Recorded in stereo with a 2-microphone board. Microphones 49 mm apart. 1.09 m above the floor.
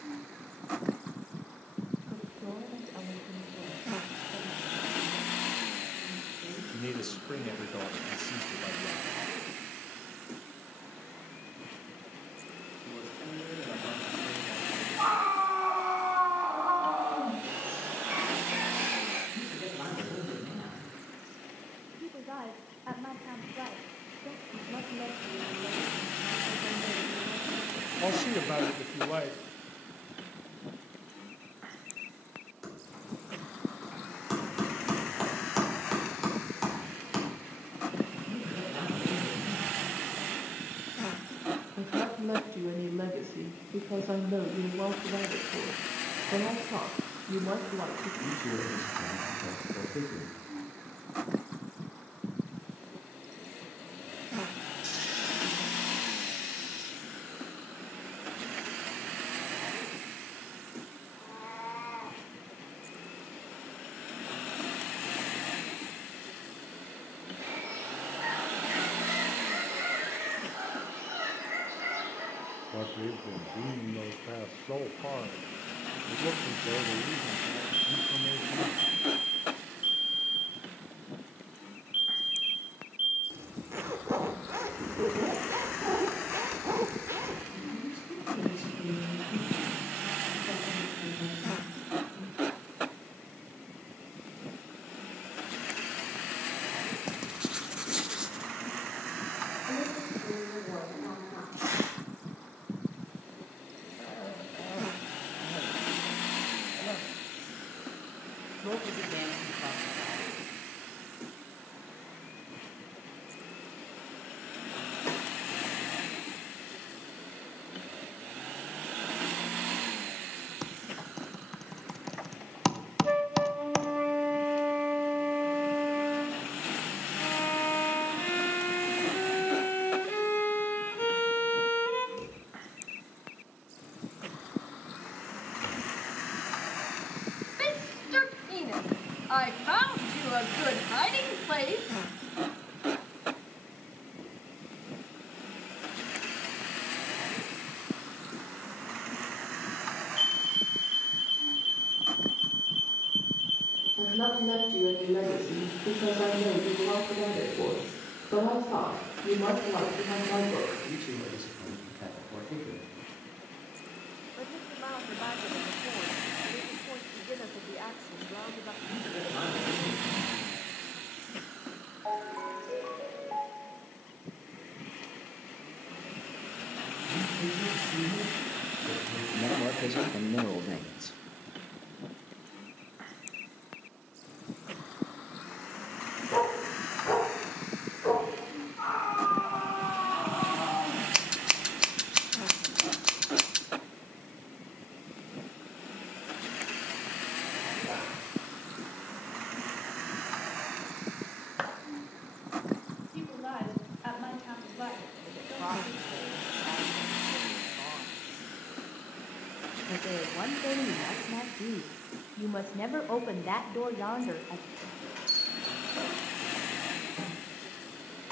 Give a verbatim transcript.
You need a spring every thought and seized it by the eye. People's eyes at my town flight don't keep much less. I'll see about it if you like. Left you any legacy because I know you're well provided for. When I talk, you must like to each year is practical figure. But they've been beating those paths so hard, it looks as though they even had information. Perhaps the case for your repeating, judgment by my mind. Listen to your voice long enough. Smoke was advancing across the property. I found you a good hiding place. I've not left you any legacy because I know you're well provided for. But I thought you might like to have my book. You two are disappointing a cat before a figure. I'd written them out or badgered them before, but it would point beginners of the Axis round about. You forget I'm a wounded man. You take her to see her? Check her metamorphism and mineral veins. People's eyes at my town of life. Look at Crossings Day, how sad because the city is gone. But there is one thing you must not do. You must never open that door yonder.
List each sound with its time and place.
2.1 s a woman speaking: 45° right (ahead or behind), 1.7 m; by 7.7 s 40° left (ahead or behind), 4 m
6.7 s a man speaking: 10° left (ahead or behind), 0.8 m
12.8 s a man speaking: 45° left (ahead or behind), 2.5 m
15.0 s a scream: 65° right (ahead or behind), 7 m
17.4 s a bird: 40° right (ahead or behind), 4.5 m
19.3 s a man speaking: 20° right (ahead or behind), 7 m
22.0 s a woman speaking: 25° right (ahead or behind), 0.9 m
24.5 s a woman speaking: 80° right, 1.3 m
28.0 s a man speaking: 5° right (ahead or behind), 0.8 m
32.6 s typing on a keyboard: centre (ahead or behind), 4.5 m
38.2 s a man speaking: 65° right (ahead or behind), 6.5 m
41.8 s a woman speaking: 50° right (ahead or behind), 1.2 m
48.2 s a man speaking: 50° left (ahead or behind), 1.4 m
54.8 s a dropped coin: 20° right (ahead or behind), 6 m
61.2 s a cat meowing: 40° left (ahead or behind), 2.0 m
67.4 s a bird: 60° right (ahead or behind), 6.5 m
72.7 s a man speaking: 25° left (ahead or behind), 0.7 m
77.7 s a fire alarm: 30° right (ahead or behind), 2.5 m
83.3 s a zipper: 60° right (ahead or behind), 1.1 m
87.5 s a woman speaking: 45° left (ahead or behind), 3 m
97.1 s writing: 15° right (ahead or behind), 0.9 m
99.7 s a woman speaking: 55° left (ahead or behind), 4 m
101.5 s tearing paper: 65° right (ahead or behind), 3.5 m
104.0 s a cough: 75° left (ahead or behind), 1.0 m
108.6 s a man speaking: 45° right (ahead or behind), 1.8 m
115.1 s a snare drum: 55° left (ahead or behind), 0.8 m
120.6 s typing on a keyboard: 5° left (ahead or behind), 0.5 m
123.0 s a flute: 25° right (ahead or behind), 0.7 m
127.2 s a violin: 40° left (ahead or behind), 0.8 m
132.2 s a drawer: 70° left (ahead or behind), 1.6 m
137.6 s a shout: 20° left (ahead or behind), 0.7 m
144.2 s writing: centre (ahead or behind), 3 m
150.2 s a fire alarm: centre (ahead or behind), 2 m
154.0 s a woman speaking: 70° left (ahead or behind), 3 m
160.8 s a man speaking: 25° right (ahead or behind), 3 m
164.4 s a woman speaking: 60° left (ahead or behind), 0.8 m
168.8 s a man speaking: 15° left (ahead or behind), 2.5 m
172.1 s a ringtone: 35° right (ahead or behind), 3 m
177.1 s a man speaking: 40° right (ahead or behind), 4 m
179.3 s a man speaking: 10° left (ahead or behind), 0.9 m
186.3 s a dog barking: 45° left (ahead or behind), 4.5 m
188.8 s a scream: 80° left, 3 m
191.1 s scissors: 15° right (ahead or behind), 0.6 m
197.8 s whispering: 35° right (ahead or behind), 1.5 m
201.6 s a clap: 10° right (ahead or behind), 1.4 m
203.1 s a woman speaking: centre (ahead or behind), 3.5 m
205.3 s a woman speaking: 45° right (ahead or behind), 1.0 m
209.9 s a woman speaking: 40° left (ahead or behind), 0.9 m
214.8 s a bell: 30° right (ahead or behind), 8 m